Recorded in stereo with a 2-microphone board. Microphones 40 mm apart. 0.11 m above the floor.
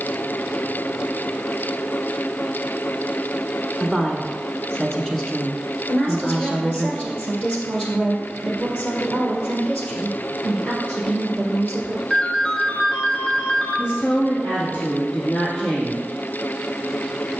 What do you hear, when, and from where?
3.8 s a woman speaking: 15° left (ahead or behind), 1.2 m
5.9 s a woman speaking: 35° left (ahead or behind), 2.0 m
12.1 s a ringtone: 25° left (ahead or behind), 0.7 m
13.8 s a woman speaking: 50° left (ahead or behind), 2.5 m